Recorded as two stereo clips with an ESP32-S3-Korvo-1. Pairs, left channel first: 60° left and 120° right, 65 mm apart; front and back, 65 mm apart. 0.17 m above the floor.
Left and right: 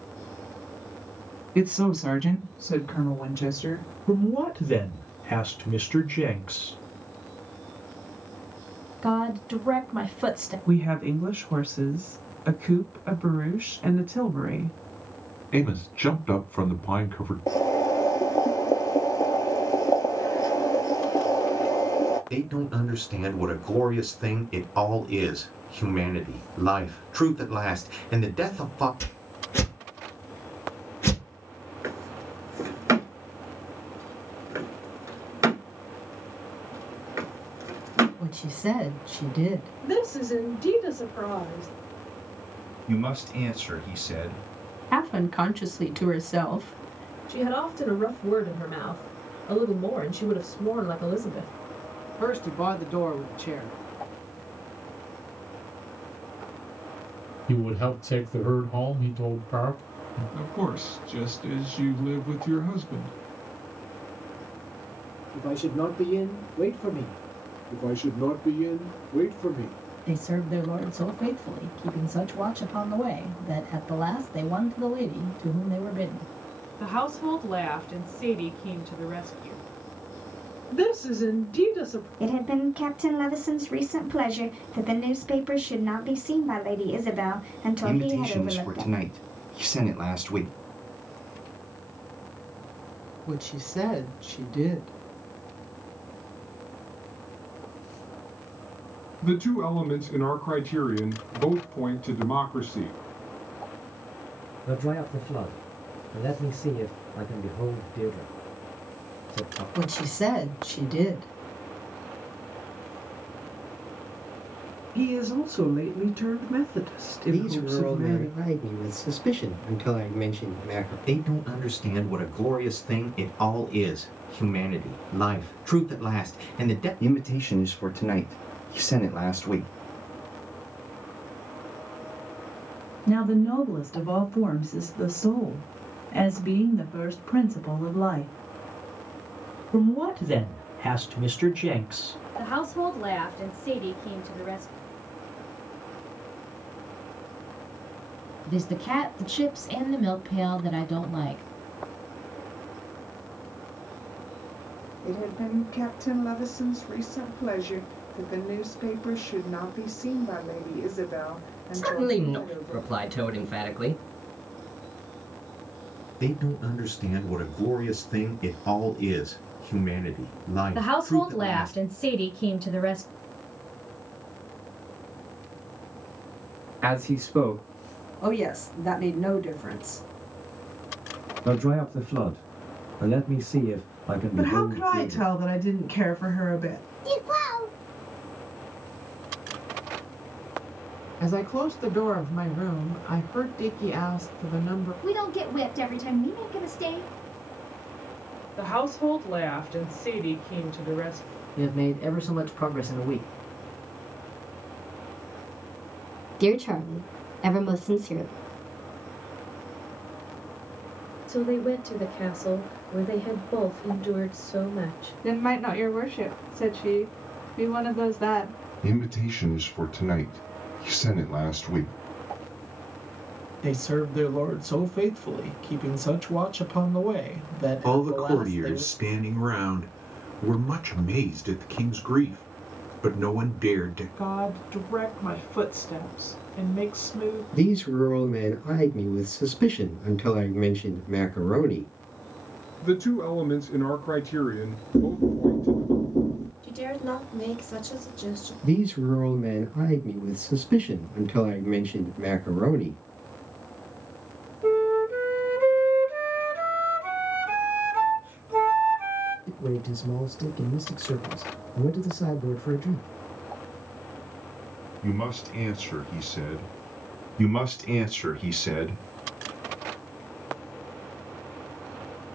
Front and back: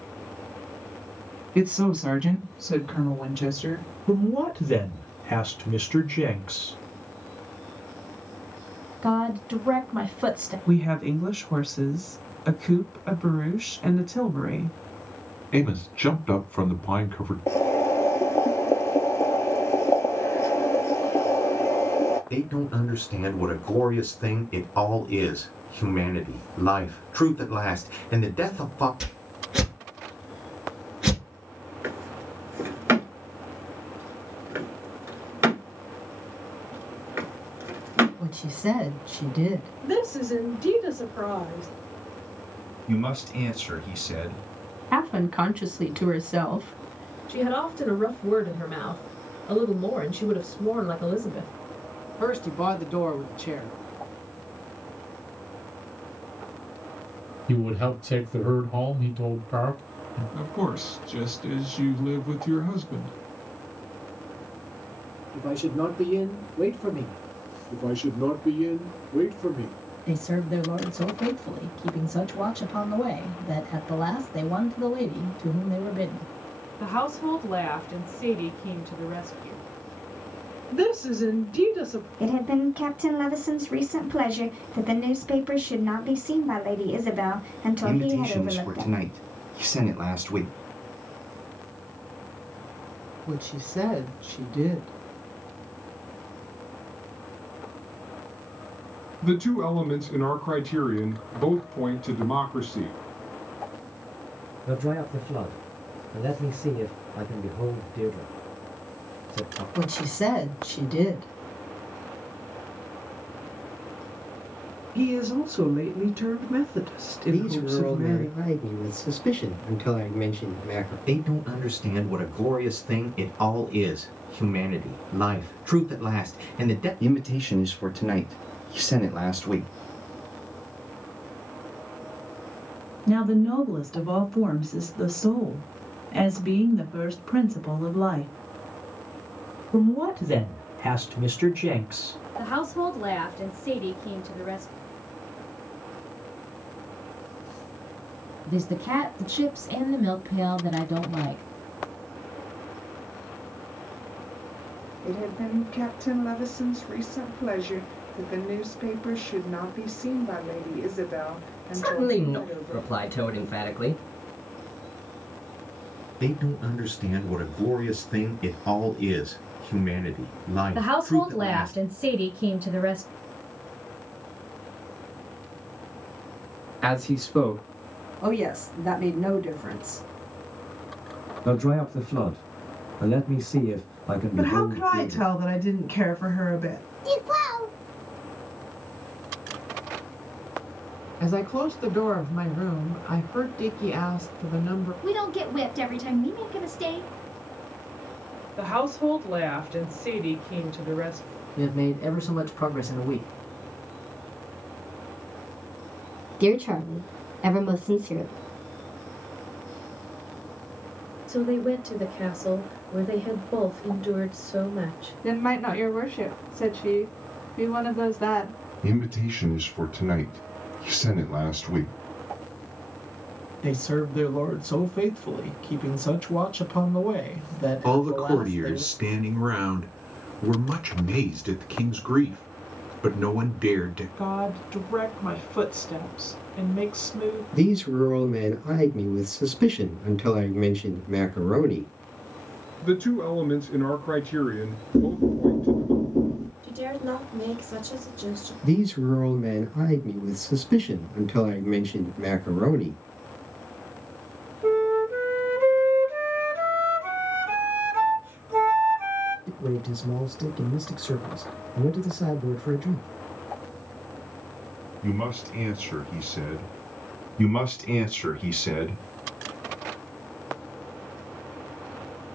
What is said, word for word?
"It's so, Sergeant," said Colonel Winchester. "From what, then?" asked Mister Jenks. "God, direct my footsteps." "We have English horses, a coupe, a barouche, and a tilbury." Amos jumped up from the pine-covered... They don't understand what a glorious thing it all is. Humanity, life, truth at last, and the death of fuck... What she said, she did. "This is indeed a surprise." "You must answer," he said, half unconsciously to herself. She had often a rough word in her mouth. A little more, and she would have sworn like Elizabeth. "First, you bar the door with a chair." "You would help take the herd home," he told Park. "Of course, just as you live with your husband." "If I should not be in, wait for me." "If I should not be in, wait for me." They served their lord so faithfully, keeping such watch upon the way, that at the last they won to the lady to whom they were bidden. The household laughed, and Sadie came to the rescue. "This is indeed a surprise." It had been Captain Levison's recent pleasure that the newspapers should not be seen by Lady Isabel until he had overlooked them. Invitations were tonight. You sent it last week. What she said, she did. The two elements in our criterion both point to democracy. "Now dry up the flood, and let me see if I can behold Deirdre," said Puck. What she said, she did. "He is also lately turned Methodist." These rural men eyed me with suspicion until I mentioned Macro. They don't understand what a glorious thing it all is. Humanity, life, truth at last, and the death... The invitation is for tonight. You sent it last week. Now the noblest of all forms is the soul, as being the first principle of life. "From what, then?" asked Mister Jenks. The household laughed, and Sadie came to the rescue. "It is the cat, the chips, and the milk pail that I don't like." It had been Captain Levison's recent pleasure that the newspaper should not be seen by Lady Isabel until... "Certainly not," replied Toad emphatically. They don't understand what a glorious thing it all is. Humanity, life... The household laughed, and Sadie came to the rescue. As he spoke... "Oh yes, that made no difference." "Now dry up the flood, and let me see if I can..." "But how could I tell that I didn't care for her a bit?" As I closed the door of my room, I heard Dickie ask for the number... "We don't get whipped every time we make a mistake." The household laughed, and Sadie came to the rescue. "We have made ever so much progress in a week." "Dear Charlie, ever most sincerely." So they went to the castle, where they had both endured so much. "Then might not your worship," said she, "be one of those that..." "The invitation is for tonight. You sent it last week." They served their lord so faithfully, keeping such watch upon the way, that all the courtiers standing round were much amazed at the king's grief, but no one dared to... "God, direct my footsteps, and make smooth..." These rural men eyed me with suspicion until I mentioned macaroni. The two elements in our criterion both point to... "You dared not make such a suggestion." These rural men eyed me with suspicion until I mentioned macaroni. It waved his small stick in mystic circles and went to the sideboard for a drink. "You must answer," he said. "You must answer," he said.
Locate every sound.
1.6 s a woman speaking: 145° right, 1.2 m; by 3.9 s 75° left, 1.9 m
4.1 s a man speaking: 35° left, 1.1 m
9.0 s a woman speaking: 165° right, 1.1 m
10.7 s a woman speaking: 90° right, 1.3 m
15.5 s a man speaking: 40° left, 1.1 m
17.5 s boiling: 40° left, 0.7 m
22.3 s a man speaking: 45° right, 1.5 m
29.0 s a whoosh: 100° left, 1.5 m
31.8 s a drawer: 135° right, 1.2 m
38.2 s a woman speaking: 155° right, 1.0 m
39.8 s a woman speaking: 110° left, 2.5 m
42.9 s a man speaking: 75° right, 1.9 m
44.9 s a woman speaking: 145° left, 1.1 m
47.3 s a woman speaking: 70° left, 2.5 m
52.2 s a man speaking: 40° left, 1.1 m
57.5 s a man speaking: 80° left, 2.5 m
60.3 s a man speaking: 120° right, 1.3 m
65.3 s a man speaking: 95° left, 2.5 m
67.7 s a man speaking: 95° left, 2 m
70.1 s a man speaking: 70° right, 1.3 m
76.8 s a woman speaking: straight ahead, 1.4 m
80.7 s a woman speaking: 115° left, 1.9 m
82.2 s a woman speaking: 160° right, 1.3 m
87.8 s a man speaking: 175° left, 1.2 m
93.3 s a woman speaking: 170° left, 1.1 m
99.2 s a man speaking: 75° left, 1.0 m
104.7 s a man speaking: 115° left, 2.5 m
109.8 s a woman speaking: 35° right, 1.6 m
115.0 s a woman speaking: 150° right, 1.9 m
117.3 s a man speaking: 45° right, 1.3 m
121.1 s a man speaking: 130° left, 2 m
127.0 s a man speaking: 95° left, 2 m
133.1 s a woman speaking: 80° left, 1.8 m
139.7 s a man speaking: straight behind, 1.5 m
142.4 s a woman speaking: 30° left, 1.4 m
148.5 s a woman speaking: 140° left, 1.8 m
155.0 s a woman speaking: 70° left, 2 m
161.7 s a man speaking: 45° right, 1.8 m
166.2 s a man speaking: 75° left, 2.5 m
170.8 s a woman speaking: 130° left, 2 m
176.8 s a man speaking: 90° right, 1.6 m
178.2 s a woman speaking: 135° left, 1.4 m
181.4 s a man speaking: 80° right, 1.2 m
184.4 s a woman speaking: 45° left, 1.7 m
187.1 s a child speaking: 110° left, 1.1 m
191.2 s a woman speaking: 50° left, 1.8 m
195.0 s a woman speaking: 90° left, 2 m
198.6 s a woman speaking: 110° left, 2.5 m
201.6 s a man speaking: 10° left, 1.3 m
206.4 s a woman speaking: 160° left, 1.2 m
211.3 s a woman speaking: 110° left, 2.5 m
215.2 s a woman speaking: 15° left, 1.1 m
218.8 s a man speaking: 135° left, 1.6 m
223.6 s a man speaking: 15° right, 1.2 m
227.8 s a man speaking: 115° right, 1.5 m
234.2 s a woman speaking: 50° left, 1.1 m
237.5 s a man speaking: 110° left, 1.1 m
242.8 s a man speaking: 65° left, 2 m
244.9 s knocking: 100° left, 1.8 m
246.6 s a woman speaking: 125° left, 1.7 m
248.6 s a man speaking: 100° right, 1.1 m
254.6 s a flute: 155° right, 0.7 m
259.5 s a man speaking: 100° left, 2 m
265.0 s a man speaking: 140° left, 1.9 m
267.4 s a man speaking: 5° right, 1.6 m